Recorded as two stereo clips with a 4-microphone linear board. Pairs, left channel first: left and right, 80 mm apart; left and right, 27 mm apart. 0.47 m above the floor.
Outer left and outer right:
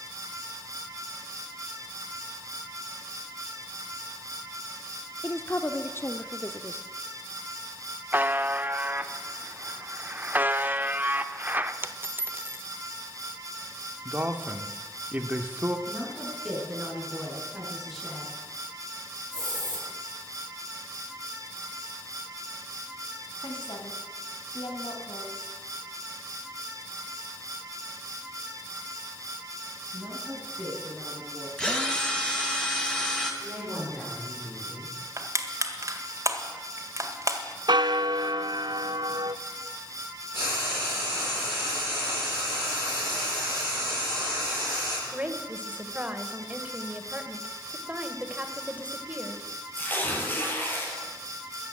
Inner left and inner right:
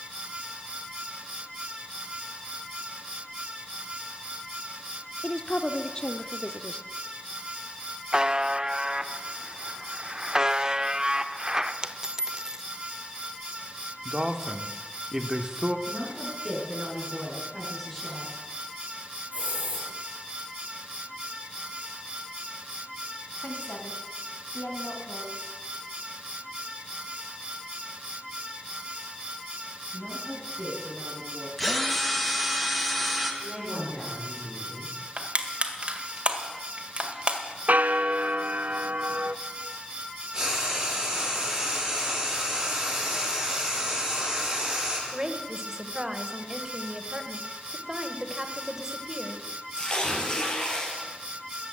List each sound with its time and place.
5.2 s a woman speaking: 30° left (ahead or behind), 0.9 m
8.1 s a buzzer: 20° right (ahead or behind), 0.7 m
11.8 s a dropped coin: 25° right (ahead or behind), 0.6 m
14.1 s a man speaking: 20° right (ahead or behind), 1.1 m
15.9 s a woman speaking: centre (ahead or behind), 5 m
19.3 s a hiss: 50° right (ahead or behind), 8.5 m
23.4 s a woman speaking: 75° left (ahead or behind), 3.5 m
29.9 s a woman speaking: 15° right (ahead or behind), 4.5 m
31.6 s a drill: 10° left (ahead or behind), 2.5 m
33.4 s a woman speaking: 10° left (ahead or behind), 6.5 m
35.2 s crushing: 40° right (ahead or behind), 1.7 m
37.7 s a bell: 65° right (ahead or behind), 0.7 m
40.3 s frying: 30° right (ahead or behind), 8.5 m
45.1 s a woman speaking: 20° right (ahead or behind), 1.6 m
49.8 s tearing paper: 25° left (ahead or behind), 4 m